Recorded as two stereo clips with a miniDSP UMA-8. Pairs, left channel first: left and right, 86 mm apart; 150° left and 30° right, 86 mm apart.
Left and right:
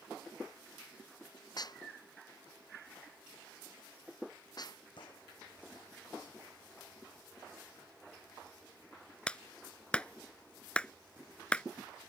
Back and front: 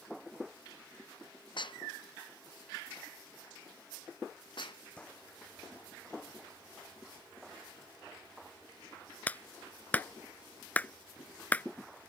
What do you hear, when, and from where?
1.6 s dishes clattering: 125° left
5.0 s a gunshot: 70° left
9.3 s a clap: 140° left